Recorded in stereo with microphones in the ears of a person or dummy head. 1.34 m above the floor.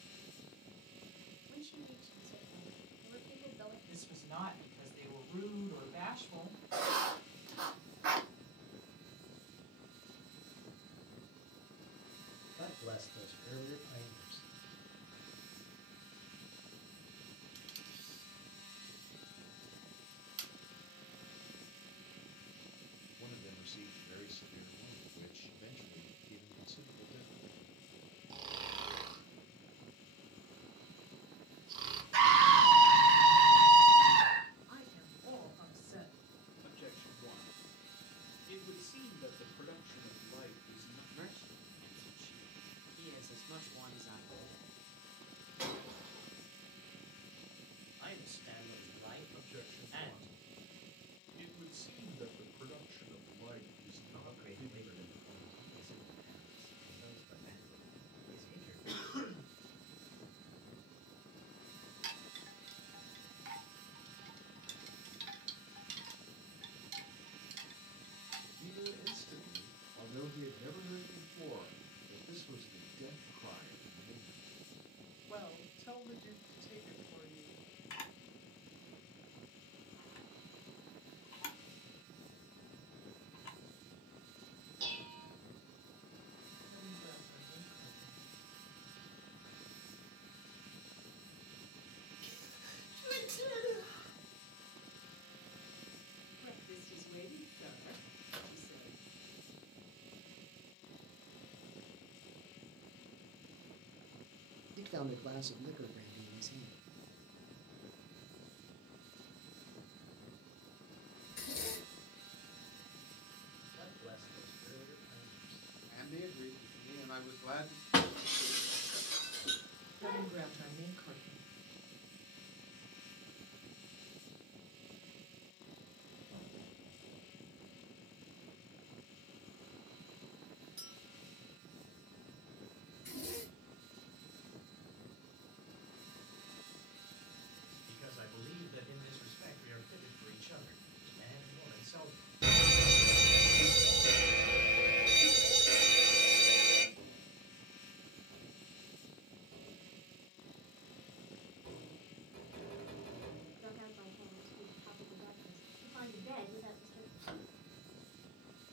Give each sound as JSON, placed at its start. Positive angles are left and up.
{"t": 1.5, "sound": "a woman speaking", "side_deg": -75, "distance_m": 1.0}
{"t": 3.9, "sound": "a woman speaking", "side_deg": -45, "distance_m": 1.3}
{"t": 6.7, "sound": "writing", "side_deg": -50, "distance_m": 1.0}
{"t": 12.6, "sound": "a man speaking", "side_deg": 65, "distance_m": 1.0}
{"t": 17.6, "sound": "tape being pulled", "side_deg": -30, "distance_m": 1.0}
{"t": 23.2, "sound": "a man speaking", "side_deg": 35, "distance_m": 0.5}
{"t": 28.3, "sound": "snoring", "side_deg": -25, "distance_m": 0.5}
{"t": 32.1, "sound": "a scream", "side_deg": -70, "distance_m": 0.6}
{"t": 34.7, "sound": "a woman speaking", "side_deg": -70, "distance_m": 1.3}
{"t": 36.6, "sound": "a man speaking", "side_deg": 45, "distance_m": 0.6}
{"t": 41.1, "sound": "a man speaking", "side_deg": -70, "distance_m": 0.9}
{"t": 44.3, "sound": "tapping", "side_deg": -35, "distance_m": 1.6}
{"t": 45.6, "sound": "breaking glass", "side_deg": -5, "distance_m": 1.1}
{"t": 48.0, "sound": "a man speaking", "side_deg": -55, "distance_m": 1.1}
{"t": 49.3, "sound": "a man speaking", "side_deg": -60, "distance_m": 1.4}
{"t": 54.1, "sound": "a man speaking", "side_deg": -45, "distance_m": 1.2}
{"t": 58.9, "sound": "a cough", "side_deg": 25, "distance_m": 1.4}
{"t": 62.0, "sound": "a chime", "side_deg": -60, "distance_m": 1.1}
{"t": 68.6, "sound": "a man speaking", "side_deg": -65, "distance_m": 1.4}
{"t": 75.3, "sound": "a man speaking", "side_deg": 15, "distance_m": 1.1}
{"t": 77.9, "sound": "a camera shutter", "side_deg": 65, "distance_m": 0.7}
{"t": 84.8, "sound": "dishes clattering", "side_deg": -65, "distance_m": 1.4}
{"t": 86.7, "sound": "a woman speaking", "side_deg": -60, "distance_m": 1.5}
{"t": 92.2, "sound": "a sneeze", "side_deg": -55, "distance_m": 1.6}
{"t": 96.4, "sound": "a woman speaking", "side_deg": 70, "distance_m": 0.8}
{"t": 97.9, "sound": "a microwave", "side_deg": -10, "distance_m": 0.6}
{"t": 104.8, "sound": "a man speaking", "side_deg": -55, "distance_m": 0.5}
{"t": 111.3, "sound": "a zipper", "side_deg": 50, "distance_m": 0.7}
{"t": 113.8, "sound": "a man speaking", "side_deg": 5, "distance_m": 1.2}
{"t": 115.9, "sound": "a man speaking", "side_deg": 45, "distance_m": 0.7}
{"t": 117.9, "sound": "breaking glass", "side_deg": 25, "distance_m": 1.6}
{"t": 120.0, "sound": "a woman speaking", "side_deg": -70, "distance_m": 0.9}
{"t": 126.3, "sound": "laughter", "side_deg": -30, "distance_m": 0.6}
{"t": 130.8, "sound": "a clink", "side_deg": -25, "distance_m": 0.7}
{"t": 132.9, "sound": "a zipper", "side_deg": 35, "distance_m": 0.9}
{"t": 137.6, "sound": "a man speaking", "side_deg": -60, "distance_m": 1.4}
{"t": 142.4, "sound": "a fire alarm", "side_deg": -20, "distance_m": 0.8}
{"t": 146.9, "sound": "tapping", "side_deg": -50, "distance_m": 1.8}
{"t": 153.6, "sound": "a woman speaking", "side_deg": -30, "distance_m": 1.0}
{"t": 157.1, "sound": "a thud", "side_deg": -45, "distance_m": 1.8}